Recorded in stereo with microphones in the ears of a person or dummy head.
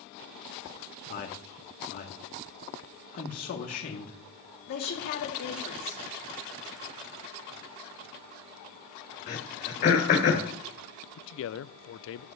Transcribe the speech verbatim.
I, I, I'm so ashamed. They should have it made first. Put together four tables.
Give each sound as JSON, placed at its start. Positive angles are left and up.
{"t": 1.1, "sound": "a man speaking", "side_deg": 50, "distance_m": 2.0}
{"t": 4.7, "sound": "a woman speaking", "side_deg": 55, "distance_m": 2.5}
{"t": 9.3, "sound": "throat clearing", "side_deg": 35, "distance_m": 1.4}
{"t": 11.2, "sound": "a man speaking", "side_deg": 75, "distance_m": 0.6}